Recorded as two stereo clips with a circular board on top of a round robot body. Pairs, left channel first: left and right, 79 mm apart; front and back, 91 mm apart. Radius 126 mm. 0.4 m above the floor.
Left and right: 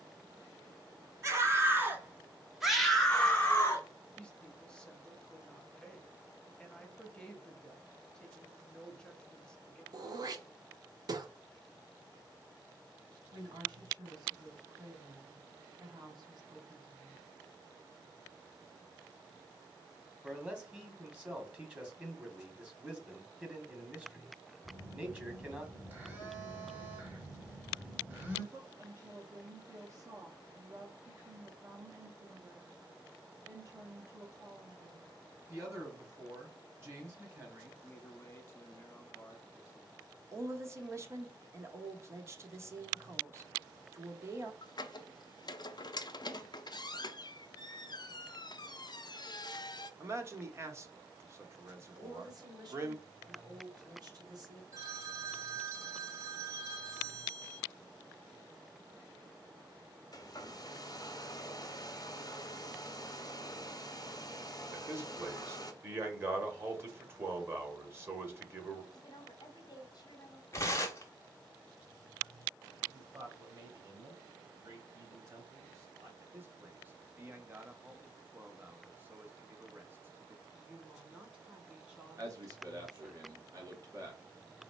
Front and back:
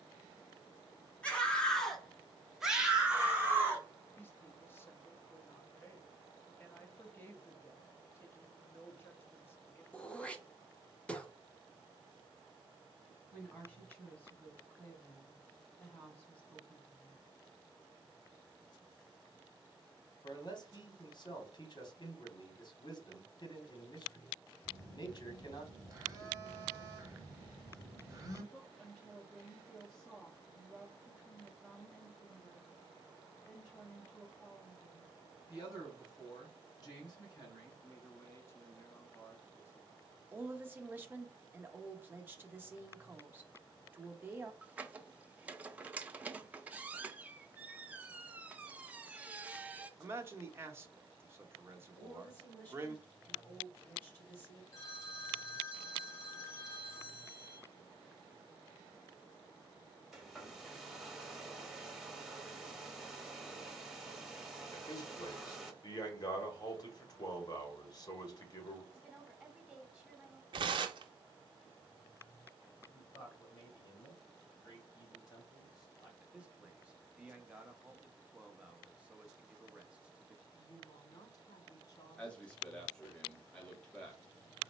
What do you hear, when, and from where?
1.2 s a scream: 70° right, 1.4 m; by 3.9 s 130° left, 1.4 m
4.2 s a woman speaking: 25° left, 1.2 m
9.9 s throat clearing: 75° right, 0.8 m
13.3 s a woman speaking: 65° right, 2.5 m
20.2 s a man speaking: 20° right, 1.5 m
24.6 s a phone buzzing: 150° right, 1.5 m
28.5 s a woman speaking: 80° right, 1.2 m
35.5 s a man speaking: 40° right, 2.5 m
37.8 s a man speaking: 45° left, 1.2 m
40.3 s a woman speaking: 125° right, 1.0 m
44.6 s a squeak: 110° left, 0.5 m
50.0 s a man speaking: 125° right, 1.0 m
52.0 s a woman speaking: 65° right, 3 m
54.7 s a phone ringing: 50° right, 1.7 m
60.1 s a hair dryer: 95° left, 1.0 m
64.7 s a man speaking: 35° right, 1.5 m
68.9 s a woman speaking: 95° left, 1.2 m
70.5 s tearing paper: 145° left, 0.6 m
72.9 s a man speaking: 40° right, 1.9 m
76.2 s a man speaking: 115° right, 1.0 m
80.5 s a woman speaking: 25° right, 2.0 m
82.2 s a man speaking: 75° right, 1.3 m